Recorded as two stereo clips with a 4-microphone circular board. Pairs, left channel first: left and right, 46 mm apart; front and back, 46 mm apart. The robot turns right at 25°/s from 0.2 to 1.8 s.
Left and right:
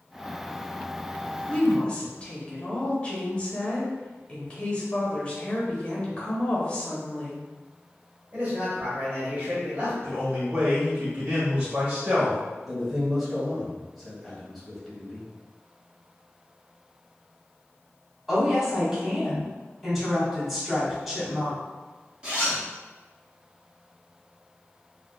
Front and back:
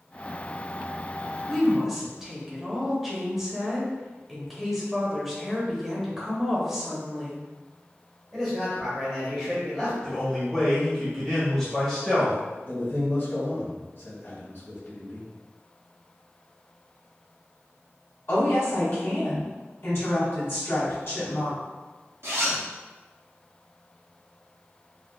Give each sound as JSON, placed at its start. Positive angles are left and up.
{"t": 1.5, "sound": "a woman speaking", "azimuth_deg": 100, "distance_m": 0.9}
{"t": 8.3, "sound": "a man speaking", "azimuth_deg": -90, "distance_m": 1.2}
{"t": 10.0, "sound": "a man speaking", "azimuth_deg": -80, "distance_m": 0.9}
{"t": 12.7, "sound": "a man speaking", "azimuth_deg": 0, "distance_m": 1.3}
{"t": 18.3, "sound": "a woman speaking", "azimuth_deg": 0, "distance_m": 1.8}
{"t": 22.2, "sound": "a zipper", "azimuth_deg": -155, "distance_m": 1.3}